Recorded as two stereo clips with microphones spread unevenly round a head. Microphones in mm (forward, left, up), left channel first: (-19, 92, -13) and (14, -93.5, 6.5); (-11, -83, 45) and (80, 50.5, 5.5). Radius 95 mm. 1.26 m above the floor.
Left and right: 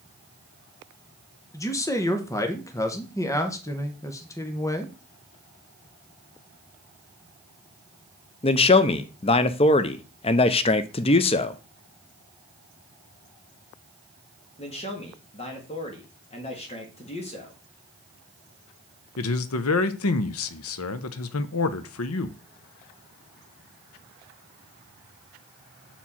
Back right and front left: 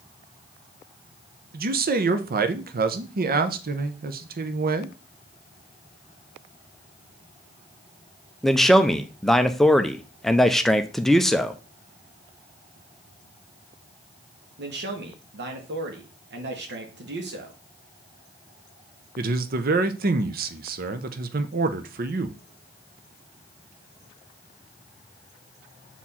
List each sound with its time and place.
1.5 s a man speaking: 25° left, 0.8 m
8.4 s a man speaking: 130° left, 0.5 m
14.6 s a man speaking: 40° left, 1.4 m
19.2 s a man speaking: 90° left, 0.6 m